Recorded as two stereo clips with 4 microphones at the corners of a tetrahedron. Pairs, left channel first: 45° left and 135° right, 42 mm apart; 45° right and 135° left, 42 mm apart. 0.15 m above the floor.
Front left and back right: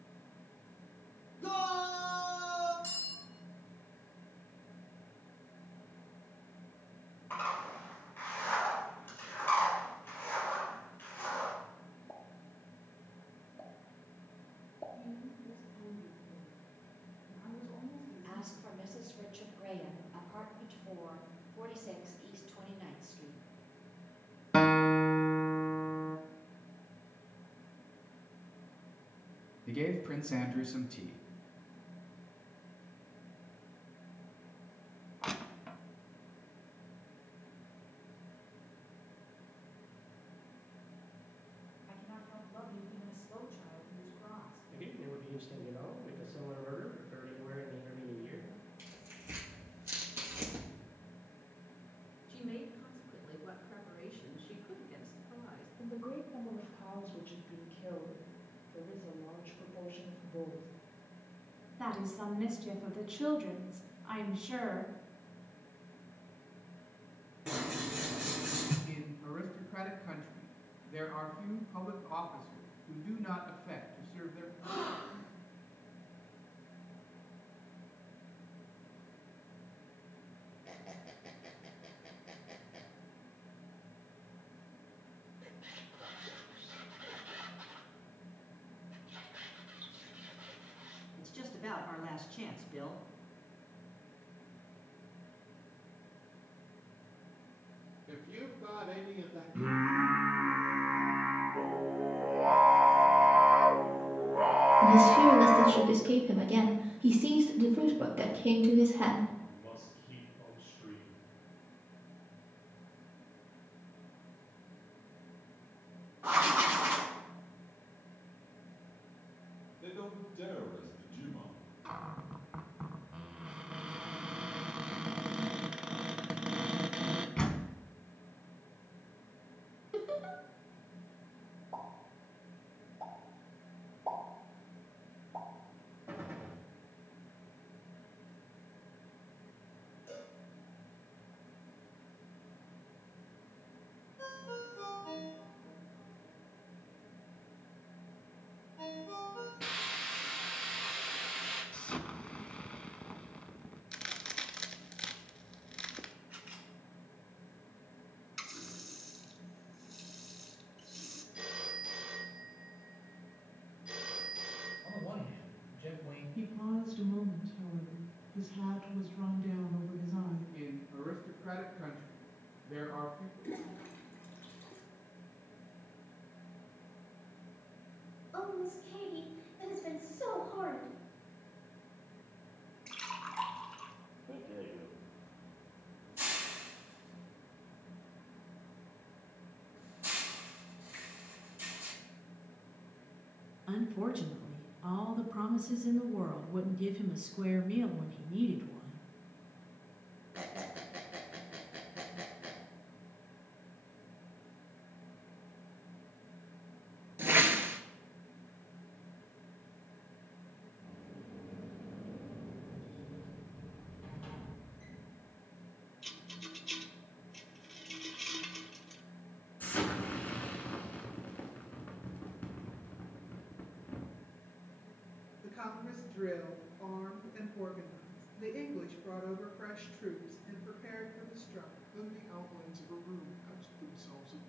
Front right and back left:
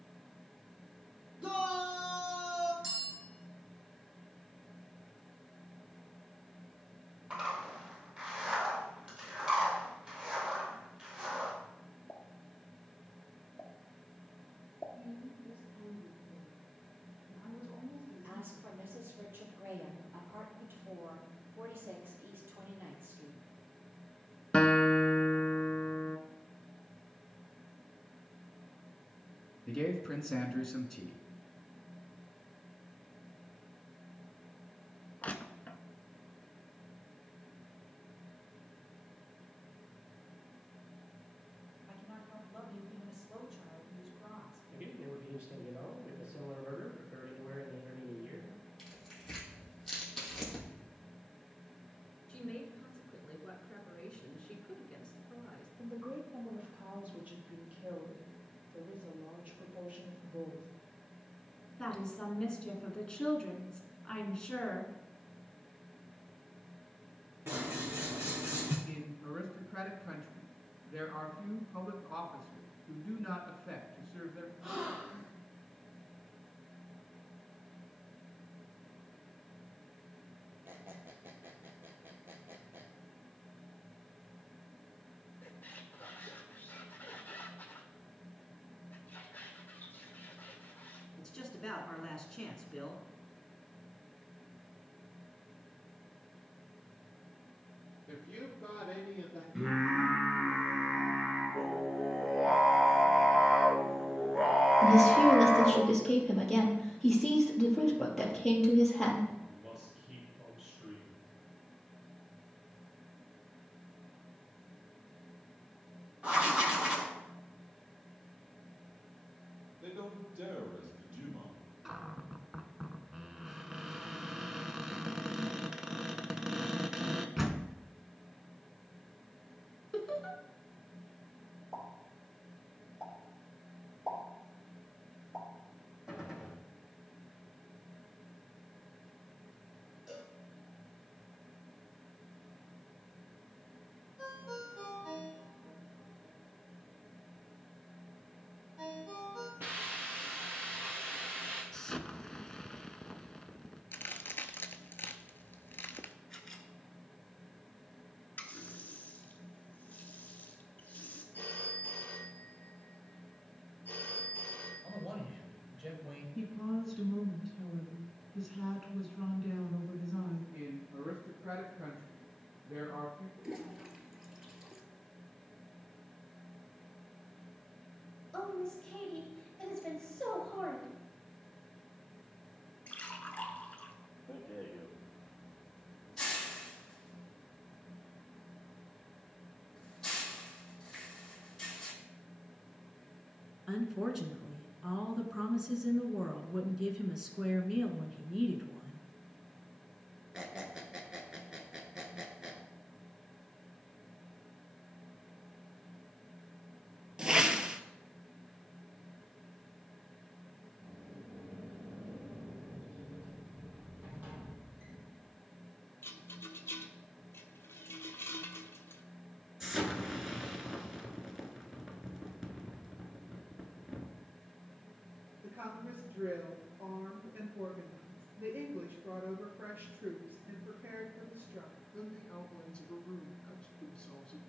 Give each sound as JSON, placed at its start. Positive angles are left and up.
{"t": 1.4, "sound": "a shout", "azimuth_deg": 80, "distance_m": 4.0}
{"t": 2.8, "sound": "a bell", "azimuth_deg": 70, "distance_m": 4.5}
{"t": 7.3, "sound": "a zipper", "azimuth_deg": 75, "distance_m": 5.0}
{"t": 12.1, "sound": "a pop", "azimuth_deg": 15, "distance_m": 0.9}
{"t": 15.0, "sound": "a woman speaking", "azimuth_deg": 90, "distance_m": 2.5}
{"t": 18.2, "sound": "a woman speaking", "azimuth_deg": 155, "distance_m": 3.0}
{"t": 24.5, "sound": "a guitar", "azimuth_deg": -5, "distance_m": 0.6}
{"t": 29.7, "sound": "a man speaking", "azimuth_deg": 30, "distance_m": 1.0}
{"t": 35.2, "sound": "crushing", "azimuth_deg": -35, "distance_m": 0.6}
{"t": 41.9, "sound": "a woman speaking", "azimuth_deg": 60, "distance_m": 3.0}
{"t": 44.7, "sound": "a man speaking", "azimuth_deg": -165, "distance_m": 3.5}
{"t": 48.8, "sound": "tearing paper", "azimuth_deg": -130, "distance_m": 2.5}
{"t": 52.3, "sound": "a woman speaking", "azimuth_deg": 30, "distance_m": 1.7}
{"t": 55.8, "sound": "a woman speaking", "azimuth_deg": 85, "distance_m": 3.0}
{"t": 61.8, "sound": "a woman speaking", "azimuth_deg": -90, "distance_m": 1.7}
{"t": 67.5, "sound": "scissors", "azimuth_deg": 155, "distance_m": 2.5}
{"t": 68.8, "sound": "a man speaking", "azimuth_deg": 60, "distance_m": 1.1}
{"t": 74.6, "sound": "a gasp", "azimuth_deg": 60, "distance_m": 5.0}
{"t": 80.7, "sound": "a squeak", "azimuth_deg": 115, "distance_m": 1.3}
{"t": 85.4, "sound": "a squeak", "azimuth_deg": -85, "distance_m": 1.5}
{"t": 91.2, "sound": "a man speaking", "azimuth_deg": 20, "distance_m": 1.3}
{"t": 98.1, "sound": "a woman speaking", "azimuth_deg": -115, "distance_m": 2.5}
{"t": 99.5, "sound": "singing", "azimuth_deg": -150, "distance_m": 1.8}
{"t": 104.8, "sound": "a woman speaking", "azimuth_deg": -125, "distance_m": 3.0}
{"t": 109.5, "sound": "a man speaking", "azimuth_deg": 60, "distance_m": 3.0}
{"t": 116.2, "sound": "writing", "azimuth_deg": -160, "distance_m": 3.5}
{"t": 119.8, "sound": "a man speaking", "azimuth_deg": 90, "distance_m": 4.0}
{"t": 121.8, "sound": "a cupboard door", "azimuth_deg": -160, "distance_m": 0.6}
{"t": 127.4, "sound": "a door slam", "azimuth_deg": 65, "distance_m": 0.7}
{"t": 129.9, "sound": "laughter", "azimuth_deg": -120, "distance_m": 1.0}
{"t": 131.7, "sound": "a pop", "azimuth_deg": -135, "distance_m": 3.5}
{"t": 136.1, "sound": "a gunshot", "azimuth_deg": -150, "distance_m": 2.5}
{"t": 140.1, "sound": "a cowbell", "azimuth_deg": 65, "distance_m": 4.0}
{"t": 144.2, "sound": "a ringtone", "azimuth_deg": 70, "distance_m": 4.0}
{"t": 149.6, "sound": "a hiss", "azimuth_deg": 125, "distance_m": 3.0}
{"t": 151.7, "sound": "an explosion", "azimuth_deg": 20, "distance_m": 0.6}
{"t": 153.9, "sound": "a crack", "azimuth_deg": -20, "distance_m": 0.6}
{"t": 156.3, "sound": "a camera shutter", "azimuth_deg": -115, "distance_m": 1.2}
{"t": 158.4, "sound": "a running tap", "azimuth_deg": -45, "distance_m": 1.0}
{"t": 161.3, "sound": "a phone ringing", "azimuth_deg": -75, "distance_m": 1.7}
{"t": 164.8, "sound": "a man speaking", "azimuth_deg": 65, "distance_m": 3.5}
{"t": 166.3, "sound": "a woman speaking", "azimuth_deg": -125, "distance_m": 1.5}
{"t": 170.5, "sound": "a man speaking", "azimuth_deg": 160, "distance_m": 2.0}
{"t": 173.4, "sound": "a toilet flushing", "azimuth_deg": 60, "distance_m": 1.3}
{"t": 178.3, "sound": "a woman speaking", "azimuth_deg": 45, "distance_m": 2.0}
{"t": 182.9, "sound": "a splash", "azimuth_deg": -15, "distance_m": 1.2}
{"t": 184.3, "sound": "a rattle", "azimuth_deg": -125, "distance_m": 3.0}
{"t": 190.9, "sound": "a finger snap", "azimuth_deg": 75, "distance_m": 4.0}
{"t": 193.7, "sound": "a woman speaking", "azimuth_deg": -155, "distance_m": 1.2}
{"t": 200.3, "sound": "a squeak", "azimuth_deg": -155, "distance_m": 1.4}
{"t": 207.2, "sound": "a whoosh", "azimuth_deg": -155, "distance_m": 0.7}
{"t": 210.8, "sound": "a sliding door", "azimuth_deg": 100, "distance_m": 4.0}
{"t": 216.0, "sound": "a rattle", "azimuth_deg": -45, "distance_m": 0.7}
{"t": 219.6, "sound": "an explosion", "azimuth_deg": 60, "distance_m": 1.4}
{"t": 225.4, "sound": "a woman speaking", "azimuth_deg": 115, "distance_m": 2.5}
{"t": 231.9, "sound": "a woman speaking", "azimuth_deg": -75, "distance_m": 1.2}